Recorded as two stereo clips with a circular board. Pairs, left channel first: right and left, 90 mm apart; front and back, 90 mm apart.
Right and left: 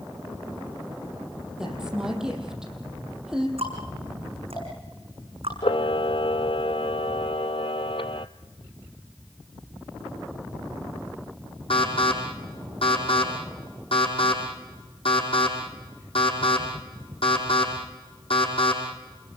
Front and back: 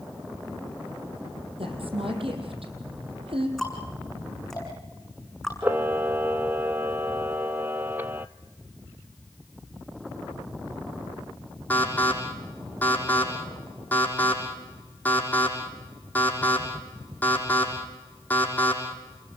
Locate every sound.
1.6 s a woman speaking: 170° left, 5.5 m
3.6 s ticking: 90° left, 6.5 m
5.6 s a camera shutter: 110° right, 0.9 m
11.7 s an alarm: 70° right, 6.5 m